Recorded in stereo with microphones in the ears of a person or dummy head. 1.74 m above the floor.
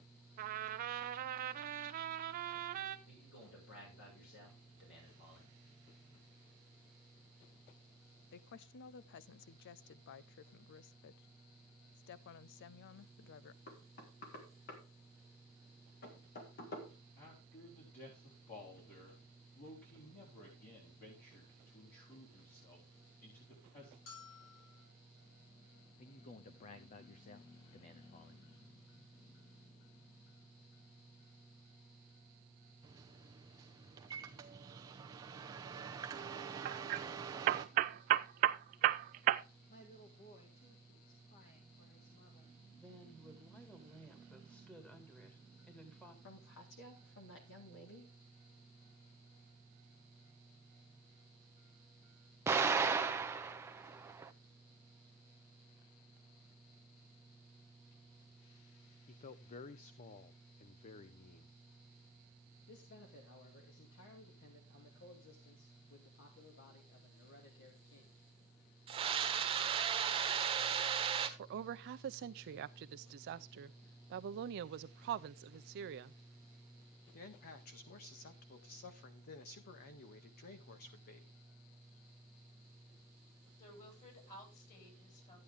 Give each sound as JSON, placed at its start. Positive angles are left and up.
{"t": 0.4, "sound": "a trumpet", "side_deg": -45, "distance_m": 0.6}
{"t": 3.1, "sound": "a man speaking", "side_deg": 70, "distance_m": 6.0}
{"t": 8.3, "sound": "a woman speaking", "side_deg": 65, "distance_m": 0.5}
{"t": 13.7, "sound": "knocking", "side_deg": 60, "distance_m": 3.5}
{"t": 17.2, "sound": "a man speaking", "side_deg": 45, "distance_m": 4.0}
{"t": 24.1, "sound": "a bell", "side_deg": 80, "distance_m": 3.0}
{"t": 26.0, "sound": "a man speaking", "side_deg": 45, "distance_m": 0.7}
{"t": 32.8, "sound": "a microwave", "side_deg": -20, "distance_m": 0.7}
{"t": 36.6, "sound": "hammering", "side_deg": -40, "distance_m": 0.5}
{"t": 39.7, "sound": "a woman speaking", "side_deg": 45, "distance_m": 2.0}
{"t": 42.8, "sound": "a woman speaking", "side_deg": 5, "distance_m": 2.0}
{"t": 46.2, "sound": "a woman speaking", "side_deg": 70, "distance_m": 4.0}
{"t": 52.5, "sound": "an explosion", "side_deg": -10, "distance_m": 0.8}
{"t": 59.1, "sound": "a man speaking", "side_deg": 40, "distance_m": 0.7}
{"t": 62.7, "sound": "a man speaking", "side_deg": 65, "distance_m": 2.5}
{"t": 68.9, "sound": "a scream", "side_deg": -30, "distance_m": 1.4}
{"t": 71.4, "sound": "a woman speaking", "side_deg": -55, "distance_m": 0.7}
{"t": 77.1, "sound": "a man speaking", "side_deg": 55, "distance_m": 1.6}
{"t": 83.6, "sound": "a woman speaking", "side_deg": 45, "distance_m": 9.0}